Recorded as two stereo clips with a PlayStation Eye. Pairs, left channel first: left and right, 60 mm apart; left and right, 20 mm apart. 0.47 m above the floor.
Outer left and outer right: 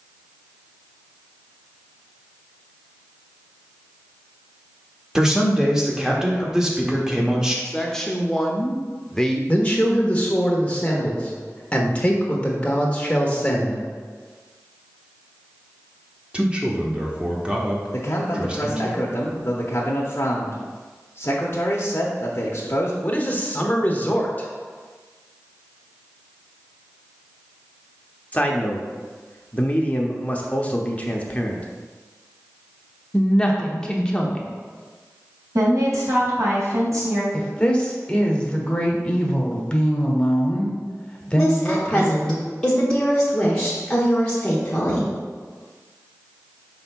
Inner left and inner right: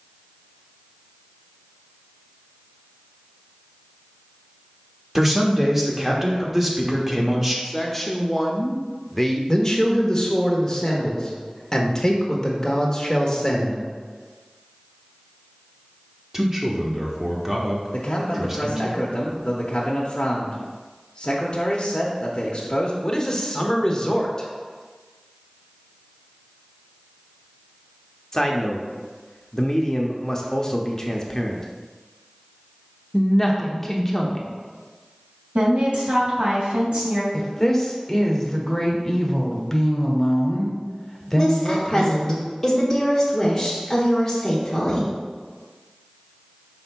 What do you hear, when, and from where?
5.2 s a man speaking: 10° right (ahead or behind), 1.1 m
7.7 s a man speaking: 10° left (ahead or behind), 0.9 m
9.5 s a man speaking: 20° left (ahead or behind), 1.3 m
16.3 s a man speaking: 20° right (ahead or behind), 1.0 m
17.9 s a man speaking: 45° left (ahead or behind), 0.9 m
23.0 s a man speaking: 30° left (ahead or behind), 1.0 m
28.3 s a man speaking: 25° left (ahead or behind), 0.9 m
33.1 s a woman speaking: 15° left (ahead or behind), 0.8 m
35.5 s a woman speaking: 65° right (ahead or behind), 3 m
37.3 s a woman speaking: 15° left (ahead or behind), 1.2 m
41.4 s a woman speaking: 10° left (ahead or behind), 1.3 m